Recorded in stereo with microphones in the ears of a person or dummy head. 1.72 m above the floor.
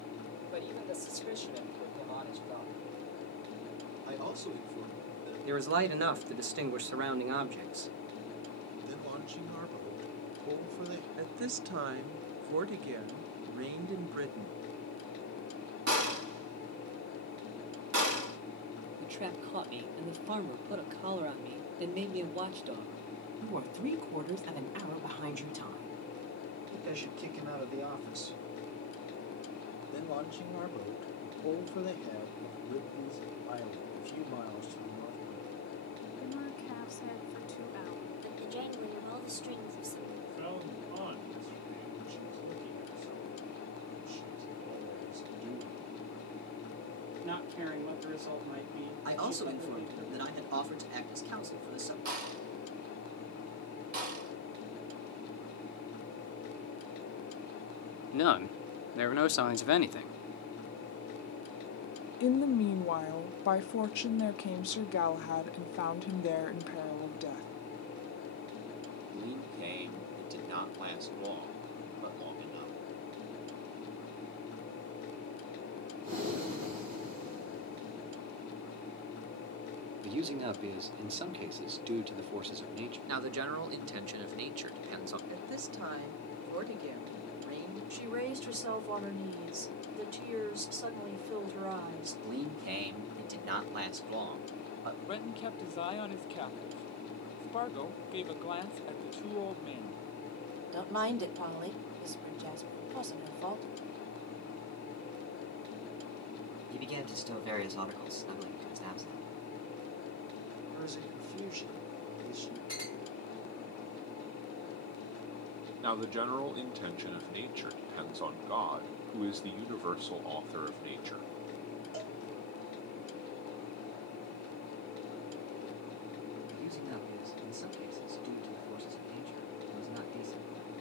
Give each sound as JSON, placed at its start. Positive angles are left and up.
{"t": 0.5, "sound": "a man speaking", "side_deg": -45, "distance_m": 5.0}
{"t": 4.0, "sound": "a man speaking", "side_deg": -50, "distance_m": 3.0}
{"t": 5.5, "sound": "a man speaking", "side_deg": -65, "distance_m": 0.8}
{"t": 8.9, "sound": "a man speaking", "side_deg": -75, "distance_m": 0.8}
{"t": 11.2, "sound": "a woman speaking", "side_deg": -65, "distance_m": 0.5}
{"t": 15.9, "sound": "a gunshot", "side_deg": -50, "distance_m": 1.5}
{"t": 19.0, "sound": "a man speaking", "side_deg": -40, "distance_m": 0.9}
{"t": 23.4, "sound": "a woman speaking", "side_deg": -45, "distance_m": 1.0}
{"t": 26.7, "sound": "a man speaking", "side_deg": -60, "distance_m": 1.5}
{"t": 29.9, "sound": "a man speaking", "side_deg": 55, "distance_m": 0.5}
{"t": 36.2, "sound": "a woman speaking", "side_deg": 45, "distance_m": 0.7}
{"t": 38.2, "sound": "a woman speaking", "side_deg": -45, "distance_m": 2.0}
{"t": 40.2, "sound": "a man speaking", "side_deg": -65, "distance_m": 1.4}
{"t": 47.2, "sound": "a man speaking", "side_deg": -50, "distance_m": 3.0}
{"t": 49.0, "sound": "a man speaking", "side_deg": -70, "distance_m": 1.5}
{"t": 52.0, "sound": "a gunshot", "side_deg": -40, "distance_m": 1.3}
{"t": 58.1, "sound": "a man speaking", "side_deg": 80, "distance_m": 0.5}
{"t": 62.2, "sound": "a woman speaking", "side_deg": 50, "distance_m": 0.5}
{"t": 69.1, "sound": "a man speaking", "side_deg": -45, "distance_m": 1.0}
{"t": 76.0, "sound": "breathing", "side_deg": -45, "distance_m": 2.0}
{"t": 80.0, "sound": "a man speaking", "side_deg": -30, "distance_m": 0.9}
{"t": 83.1, "sound": "a man speaking", "side_deg": -70, "distance_m": 0.7}
{"t": 85.3, "sound": "a woman speaking", "side_deg": -80, "distance_m": 1.2}
{"t": 87.9, "sound": "a woman speaking", "side_deg": -55, "distance_m": 2.5}
{"t": 92.2, "sound": "a man speaking", "side_deg": -50, "distance_m": 1.0}
{"t": 95.1, "sound": "a man speaking", "side_deg": 30, "distance_m": 0.5}
{"t": 100.7, "sound": "a woman speaking", "side_deg": -65, "distance_m": 1.6}
{"t": 106.7, "sound": "a man speaking", "side_deg": -30, "distance_m": 2.0}
{"t": 110.7, "sound": "a man speaking", "side_deg": -75, "distance_m": 1.7}
{"t": 112.7, "sound": "a clink", "side_deg": -20, "distance_m": 0.9}
{"t": 115.8, "sound": "a man speaking", "side_deg": -25, "distance_m": 0.6}
{"t": 121.9, "sound": "a cowbell", "side_deg": -55, "distance_m": 2.5}
{"t": 126.5, "sound": "a man speaking", "side_deg": -40, "distance_m": 2.5}